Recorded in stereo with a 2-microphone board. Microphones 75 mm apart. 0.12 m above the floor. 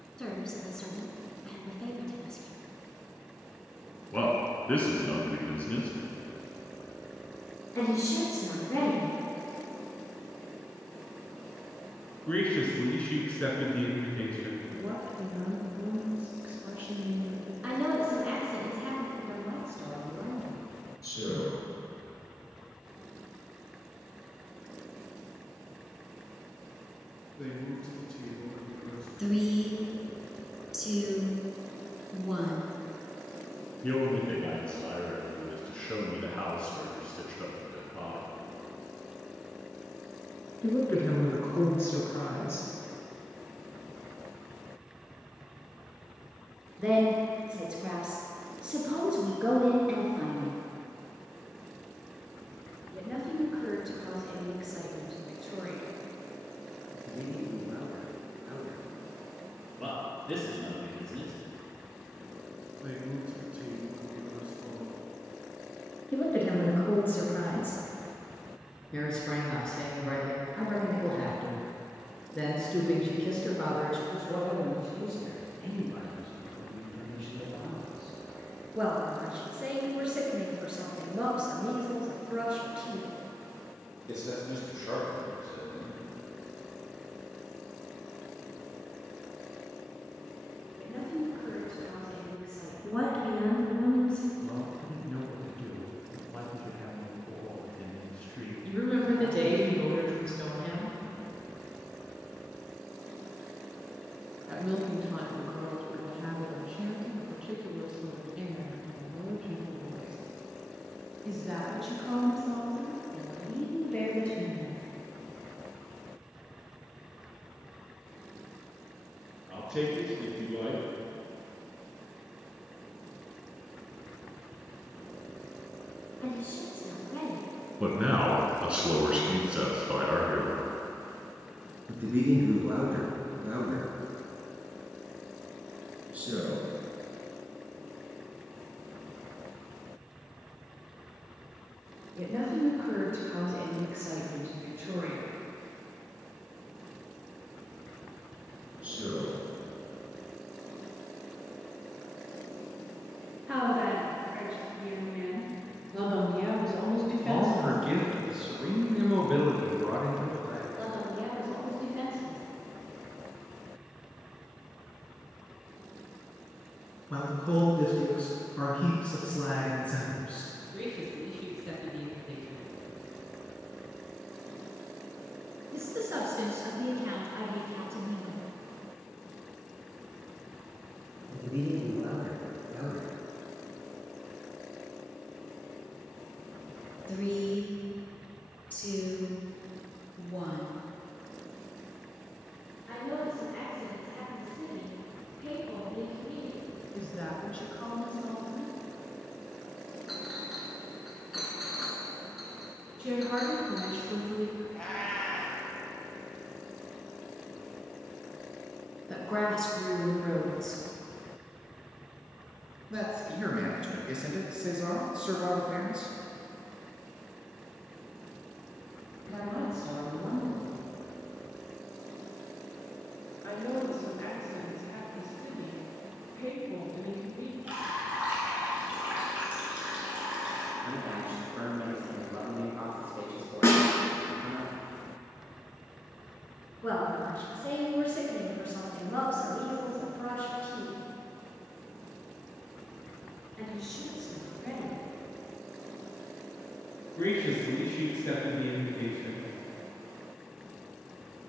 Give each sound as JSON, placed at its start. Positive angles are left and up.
{"t": 0.2, "sound": "a woman speaking", "side_deg": 10, "distance_m": 1.1}
{"t": 4.1, "sound": "a man speaking", "side_deg": 20, "distance_m": 1.2}
{"t": 7.8, "sound": "a woman speaking", "side_deg": 45, "distance_m": 2.5}
{"t": 12.3, "sound": "a man speaking", "side_deg": 20, "distance_m": 1.2}
{"t": 14.7, "sound": "a woman speaking", "side_deg": -25, "distance_m": 1.2}
{"t": 17.6, "sound": "a woman speaking", "side_deg": -20, "distance_m": 1.7}
{"t": 19.2, "sound": "a woman speaking", "side_deg": -35, "distance_m": 1.4}
{"t": 21.0, "sound": "a man speaking", "side_deg": 50, "distance_m": 1.9}
{"t": 27.4, "sound": "a man speaking", "side_deg": 15, "distance_m": 1.7}
{"t": 29.2, "sound": "a woman speaking", "side_deg": -5, "distance_m": 1.2}
{"t": 33.8, "sound": "a man speaking", "side_deg": 15, "distance_m": 1.3}
{"t": 40.6, "sound": "a woman speaking", "side_deg": 35, "distance_m": 1.4}
{"t": 46.8, "sound": "a woman speaking", "side_deg": -15, "distance_m": 1.7}
{"t": 52.9, "sound": "a woman speaking", "side_deg": 0, "distance_m": 1.7}
{"t": 56.9, "sound": "a man speaking", "side_deg": -15, "distance_m": 1.2}
{"t": 59.8, "sound": "a man speaking", "side_deg": 10, "distance_m": 1.7}
{"t": 62.8, "sound": "a man speaking", "side_deg": -20, "distance_m": 1.1}
{"t": 66.1, "sound": "a woman speaking", "side_deg": 30, "distance_m": 1.4}
{"t": 68.9, "sound": "a man speaking", "side_deg": 10, "distance_m": 1.9}
{"t": 74.1, "sound": "a man speaking", "side_deg": 15, "distance_m": 2.0}
{"t": 78.8, "sound": "a woman speaking", "side_deg": -15, "distance_m": 1.5}
{"t": 84.1, "sound": "a man speaking", "side_deg": 50, "distance_m": 2.5}
{"t": 90.8, "sound": "a woman speaking", "side_deg": 15, "distance_m": 1.4}
{"t": 92.8, "sound": "a woman speaking", "side_deg": 15, "distance_m": 1.1}
{"t": 94.4, "sound": "a man speaking", "side_deg": 15, "distance_m": 1.5}
{"t": 98.6, "sound": "a woman speaking", "side_deg": 15, "distance_m": 1.9}
{"t": 104.5, "sound": "a woman speaking", "side_deg": -15, "distance_m": 1.3}
{"t": 111.2, "sound": "a woman speaking", "side_deg": -5, "distance_m": 1.5}
{"t": 113.1, "sound": "a woman speaking", "side_deg": 15, "distance_m": 1.8}
{"t": 119.5, "sound": "a man speaking", "side_deg": -10, "distance_m": 1.7}
{"t": 126.2, "sound": "a woman speaking", "side_deg": 30, "distance_m": 1.6}
{"t": 127.8, "sound": "a man speaking", "side_deg": -15, "distance_m": 1.1}
{"t": 131.9, "sound": "a man speaking", "side_deg": -30, "distance_m": 1.2}
{"t": 136.1, "sound": "a man speaking", "side_deg": -20, "distance_m": 1.2}
{"t": 142.2, "sound": "a woman speaking", "side_deg": -30, "distance_m": 2.5}
{"t": 148.8, "sound": "a man speaking", "side_deg": -20, "distance_m": 1.8}
{"t": 153.5, "sound": "a woman speaking", "side_deg": -15, "distance_m": 1.9}
{"t": 155.9, "sound": "a woman speaking", "side_deg": 5, "distance_m": 1.8}
{"t": 157.2, "sound": "a man speaking", "side_deg": -10, "distance_m": 1.5}
{"t": 160.8, "sound": "a woman speaking", "side_deg": -30, "distance_m": 1.8}
{"t": 167.1, "sound": "a man speaking", "side_deg": 15, "distance_m": 1.7}
{"t": 170.7, "sound": "a man speaking", "side_deg": -5, "distance_m": 1.3}
{"t": 175.7, "sound": "a woman speaking", "side_deg": -35, "distance_m": 1.2}
{"t": 181.3, "sound": "a man speaking", "side_deg": -35, "distance_m": 2.0}
{"t": 187.1, "sound": "a woman speaking", "side_deg": 25, "distance_m": 1.9}
{"t": 192.9, "sound": "a woman speaking", "side_deg": 10, "distance_m": 1.9}
{"t": 196.9, "sound": "a woman speaking", "side_deg": 20, "distance_m": 1.2}
{"t": 200.1, "sound": "a clink", "side_deg": -5, "distance_m": 1.0}
{"t": 203.0, "sound": "a woman speaking", "side_deg": -15, "distance_m": 1.3}
{"t": 204.7, "sound": "a cat meowing", "side_deg": 10, "distance_m": 1.0}
{"t": 209.1, "sound": "a woman speaking", "side_deg": 5, "distance_m": 1.5}
{"t": 212.9, "sound": "a man speaking", "side_deg": -15, "distance_m": 1.4}
{"t": 219.2, "sound": "a woman speaking", "side_deg": -10, "distance_m": 2.5}
{"t": 223.4, "sound": "a woman speaking", "side_deg": 40, "distance_m": 1.5}
{"t": 227.6, "sound": "dripping", "side_deg": -20, "distance_m": 2.0}
{"t": 230.8, "sound": "a man speaking", "side_deg": -25, "distance_m": 1.5}
{"t": 233.6, "sound": "a snare drum", "side_deg": 35, "distance_m": 1.2}
{"t": 236.8, "sound": "a woman speaking", "side_deg": 25, "distance_m": 2.0}
{"t": 243.6, "sound": "a woman speaking", "side_deg": 5, "distance_m": 1.9}
{"t": 247.2, "sound": "a man speaking", "side_deg": 35, "distance_m": 2.0}